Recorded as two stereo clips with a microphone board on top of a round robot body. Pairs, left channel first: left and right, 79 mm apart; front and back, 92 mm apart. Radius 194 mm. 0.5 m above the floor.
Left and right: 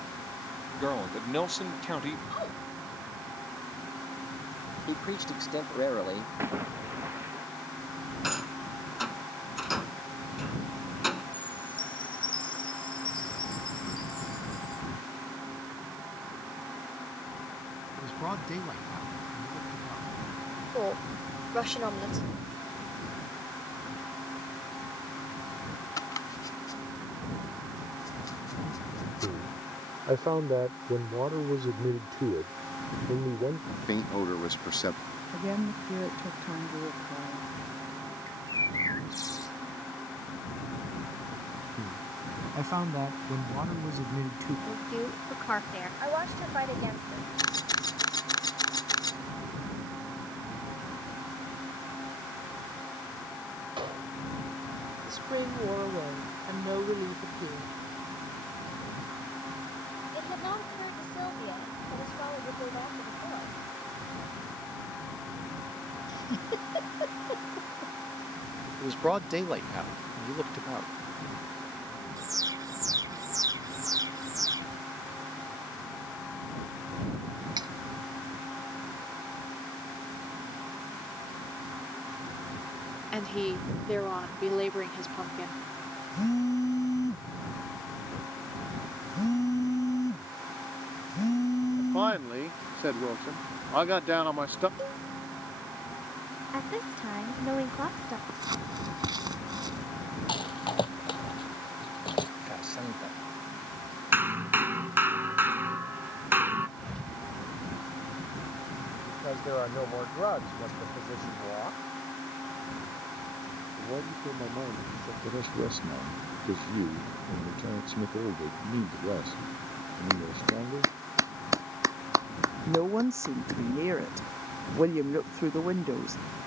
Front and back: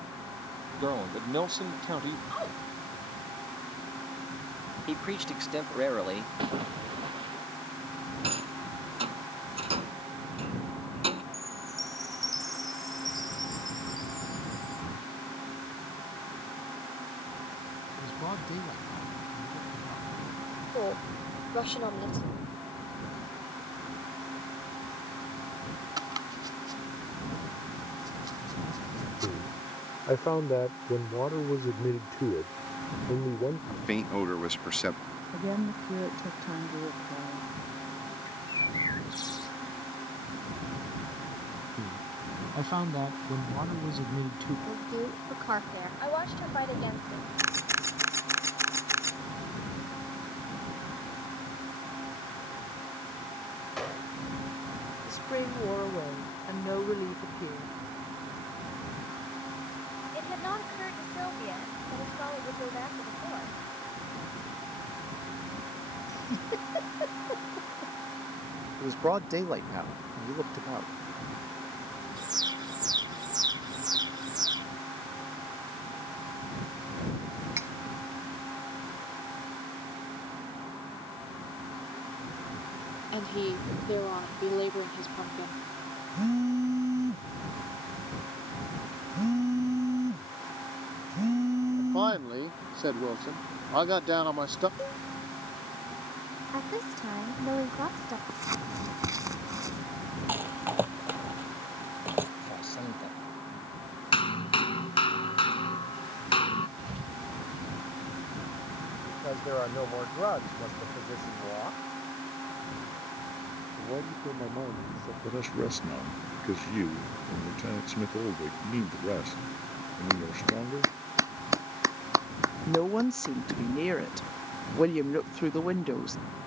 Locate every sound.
0.8 s a man speaking: straight behind
2.3 s a woman speaking: 85° left
4.9 s a man speaking: 95° left
6.4 s a splash: 150° right
8.2 s a rattle: 175° right
11.3 s a chime: 90° left
18.0 s a man speaking: 10° left
20.7 s a woman speaking: 5° right
26.0 s chopping: 135° left
29.2 s a man speaking: 55° right
33.7 s a man speaking: 85° left
35.3 s a woman speaking: 145° right
38.3 s a bird: 45° left
41.8 s a man speaking: 140° right
44.7 s a woman speaking: 160° left
46.0 s a woman speaking: 40° right
47.4 s a camera shutter: 120° left
53.8 s a gunshot: 85° right
55.1 s a woman speaking: 55° right
60.1 s a woman speaking: 75° left
66.1 s a giggle: 55° left
68.8 s a man speaking: 170° right
72.2 s an alarm: 135° right
77.6 s cutlery clinking: 115° right
83.1 s a woman speaking: 10° left
86.1 s a phone buzzing: 130° left
91.8 s a man speaking: 155° right
94.8 s a cowbell: 65° right
96.5 s a woman speaking: 155° right
98.3 s scissors: 125° right
100.3 s a rattle: 110° left
102.4 s a man speaking: 10° right
104.1 s hammering: 25° right
106.8 s a thud: 170° left
109.0 s a man speaking: 55° left
113.8 s a man speaking: 130° right
115.2 s a man speaking: 90° right
120.1 s a clap: 130° right
122.7 s a woman speaking: 80° right